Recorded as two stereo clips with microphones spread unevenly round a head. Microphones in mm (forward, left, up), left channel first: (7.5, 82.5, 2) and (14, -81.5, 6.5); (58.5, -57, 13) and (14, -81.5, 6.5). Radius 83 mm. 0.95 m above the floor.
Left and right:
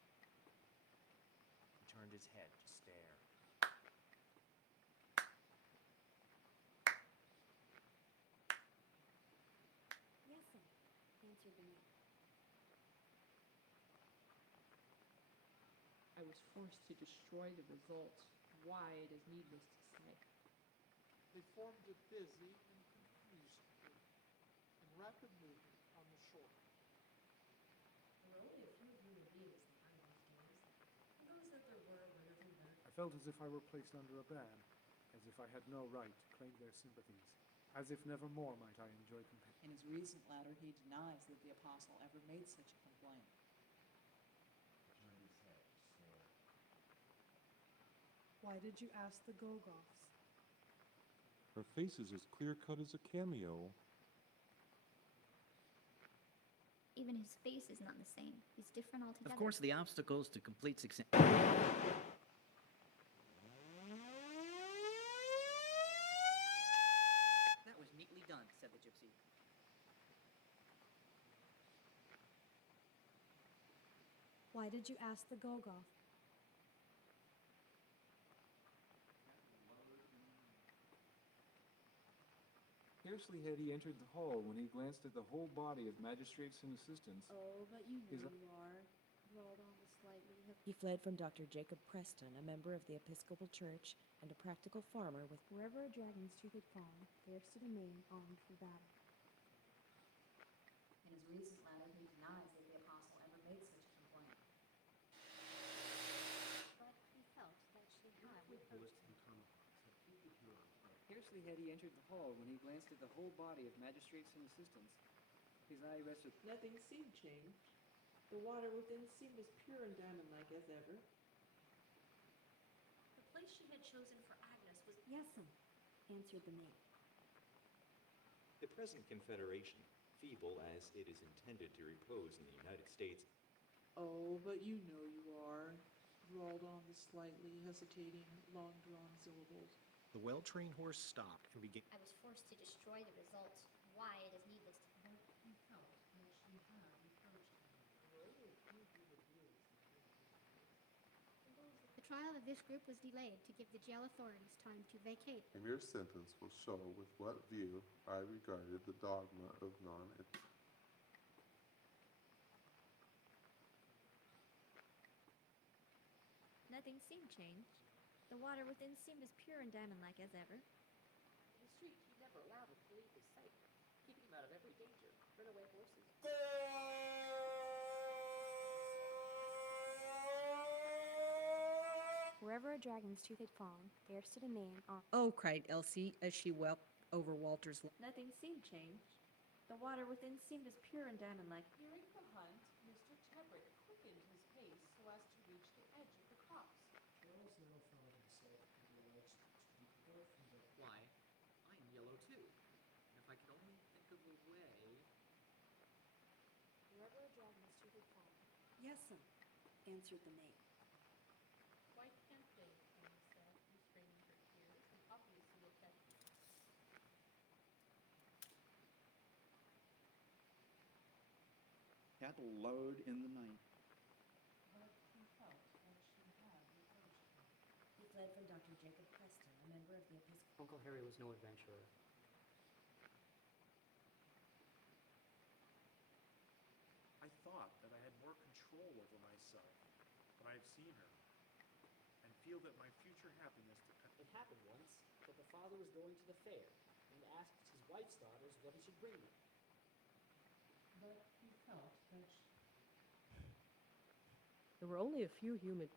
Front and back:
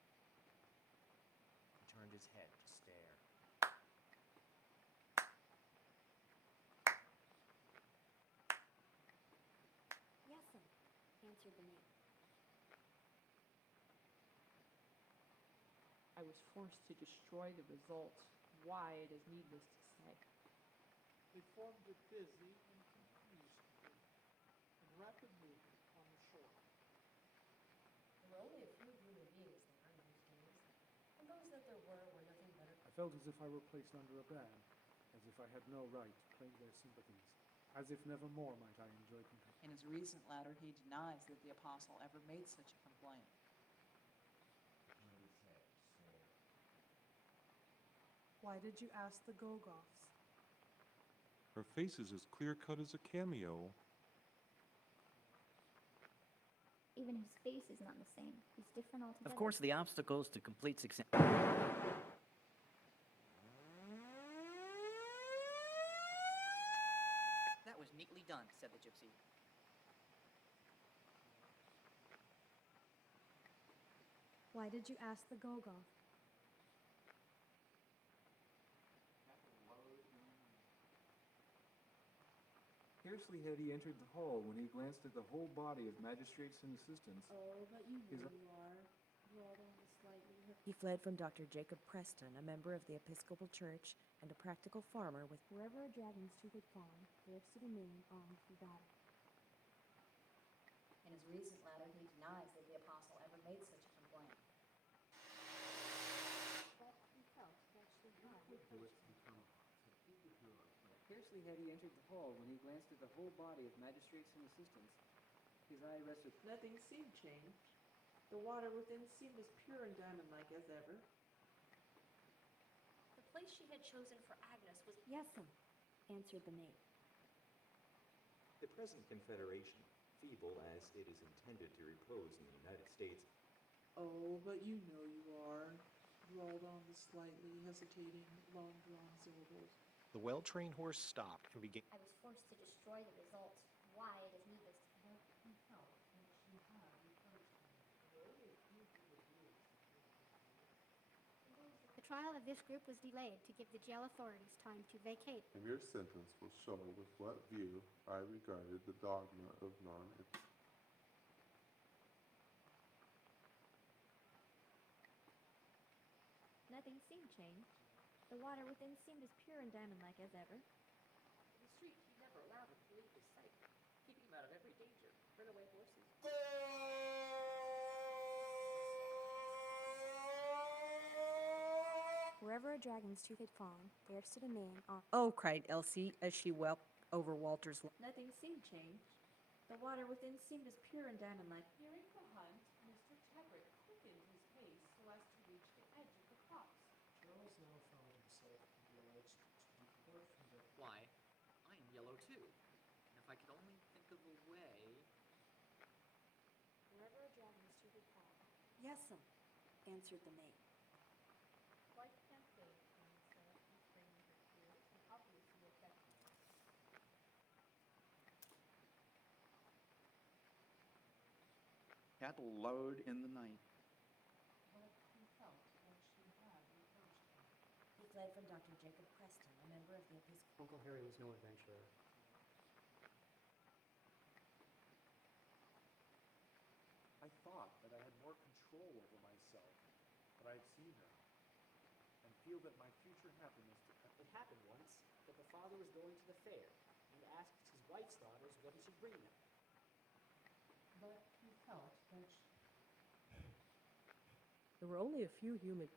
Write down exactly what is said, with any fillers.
He turned his head to stare. Yes'm, answered the man. I was forced to destroy the results. Why, it is needless to say. They formed a busy and confused group in rapid movement on the shore. There were only a few human beings behind these games, and those that there were were nothing better. I felt as if I were placed under a ban, as if I had no right to claim their sympathies, as if never more might I enjoy compassion. In his recent letter, he denies that the apostle ever made such a complaint. Why did you ask the Gogoths? Her face is as clear-cut as a cameo. Even his face is not the same. He's different altogether. Of course, the obstacles to complete success... That was neatly done, said the gypsy. Why did you ask the Gogoth? Scarcely had he entered the hall when he glanced at the whole body of magistrates and assistants. Oh, but you know His... you are. Rolled on slightly. He fled from Doctor Jacob Preston, a member of the Episcopal Church and a practical farmer with... Wherever a dragon's tooth had found, lives to remain armed for battle. In his recent letter, he denies that the apostle ever made such a complaint. But he felt that she had reproached him. Scarcely had he entered the hall when he glanced at the whole body of magistrates and assistants. His eye rested. Nothing seemed changed. The water within seemed as pure and diamond-like as ever. The place she had chosen for Agnes was... Yes'm, answered the maid. The present confederation, feeble as it is intended to repose in the United States... Oh, but you know you are, drawled on the slightly hesitating, long-drawn syllables. The well-trained horse stopped and began... I was forced to destroy the results. Why, it is needless to know. He felt that she had reproached him. The trial of this group was delayed to give the jail authorities time to vacate. And your sentence will show with what view I regarded the dogma of non... Nothing seemed changed. The water within seemed as pure and diamond-like as ever. In the street, he never allowed him to leave his sight, keeping him out of every danger. Runaway horses. Wherever a dragon's tooth had fallen, there stood a man on... Oh, cried Elsie as she wept over Walter's... Nothing seemed changed. The water within seemed as pure and diamond-like. Nearing the hunt, Mister Tebrick quickened his pace so as to reach the edge of the copse. Charles now found himself obliged to depart from the... Why, I am yellow too. And if I could only think of a way... Wherever a dragon's tooth had fallen. Yes'm, answered the maid. Quite tempting, she said, restraining her tears and obviously affected. Cattle lowed in the night. But he felt that she had reproached him. He fled from Doctor Jacob Preston, a member of the Episcopal... Uncle Harry was no adventurer. I thought that I had more control over myself, but I have seen her, and feel that my future happiness depends... It happened once that the father was going to the fair, and asked his wife's daughters what he should bring them. But he felt that... There were only a few human...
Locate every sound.
1.8 s a man speaking: 20° left, 1.8 m
3.6 s a clap: 115° right, 0.6 m
10.2 s a woman speaking: 50° right, 1.8 m
16.2 s a woman speaking: 120° right, 1.4 m
21.3 s a man speaking: 160° left, 2.5 m
28.2 s a woman speaking: 100° right, 6.5 m
32.9 s a man speaking: 170° left, 1.2 m
39.6 s a woman speaking: 45° right, 1.9 m
44.9 s a man speaking: 175° left, 6.5 m
48.4 s a woman speaking: 135° right, 1.7 m
51.5 s a man speaking: 90° right, 0.6 m
57.0 s a woman speaking: 105° left, 1.9 m
59.2 s a man speaking: 110° right, 0.8 m
61.1 s an alarm: 70° left, 0.6 m
67.7 s a man speaking: 65° right, 1.6 m
74.5 s a woman speaking: 120° left, 1.0 m
79.2 s a man speaking: 120° right, 7.5 m
83.0 s a man speaking: 30° left, 1.6 m
87.3 s a woman speaking: straight behind, 1.8 m
90.7 s a woman speaking: 140° right, 0.6 m
95.5 s a woman speaking: 75° left, 0.8 m
101.0 s a woman speaking: 100° right, 3.5 m
105.1 s a hair dryer: 150° right, 7 m
106.7 s a woman speaking: 70° left, 2.5 m
108.2 s a man speaking: 130° left, 8 m
111.1 s a man speaking: 50° left, 2 m
116.4 s a woman speaking: 145° right, 3 m
123.2 s a woman speaking: 100° right, 4.5 m
125.1 s a woman speaking: 90° right, 1.6 m
128.6 s a man speaking: 45° left, 2.5 m
134.0 s a woman speaking: 170° right, 3 m
140.1 s a man speaking: 80° right, 0.6 m
141.9 s a woman speaking: 135° left, 4 m
144.9 s a woman speaking: 135° left, 8.5 m
148.0 s a woman speaking: 170° left, 3.5 m
152.0 s a woman speaking: 110° right, 1.8 m
155.5 s a man speaking: 165° left, 2.0 m
160.3 s a snare drum: 120° right, 2.5 m
166.7 s a woman speaking: 100° left, 1.1 m
171.5 s a woman speaking: 160° right, 2 m
176.2 s a shout: 165° right, 5.5 m
182.4 s a woman speaking: 5° right, 0.5 m
185.1 s a woman speaking: 120° right, 0.6 m
188.0 s a woman speaking: 170° right, 2.5 m
191.8 s a woman speaking: 160° left, 6.5 m
197.2 s a man speaking: 135° right, 9 m
200.8 s a man speaking: 70° right, 3 m
206.9 s a woman speaking: 155° right, 3 m
208.8 s a woman speaking: 130° right, 2 m
211.9 s a woman speaking: 145° left, 5 m
216.1 s tape being pulled: 85° left, 4 m
222.2 s a man speaking: 45° right, 1.5 m
224.7 s a woman speaking: 150° right, 8.5 m
228.0 s a woman speaking: 135° right, 5.5 m
230.6 s a man speaking: 170° left, 3 m
237.2 s a man speaking: 85° left, 2.5 m
244.2 s a man speaking: 150° right, 2.5 m
250.9 s a woman speaking: 130° right, 5.5 m
252.6 s breathing: 95° right, 5 m
254.8 s a woman speaking: 170° right, 0.6 m